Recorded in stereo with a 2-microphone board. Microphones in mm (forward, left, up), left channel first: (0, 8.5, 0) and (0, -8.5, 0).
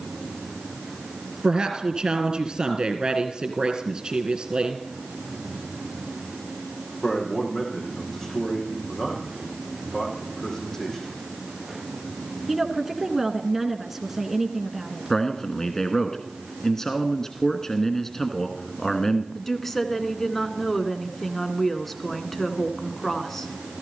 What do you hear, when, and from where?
1.4 s a woman speaking: 60° right (ahead or behind), 2.5 m
7.0 s a man speaking: 35° left (ahead or behind), 5.5 m
12.5 s a woman speaking: 15° right (ahead or behind), 1.5 m
15.1 s a man speaking: 30° left (ahead or behind), 1.1 m
19.4 s a woman speaking: 20° left (ahead or behind), 1.3 m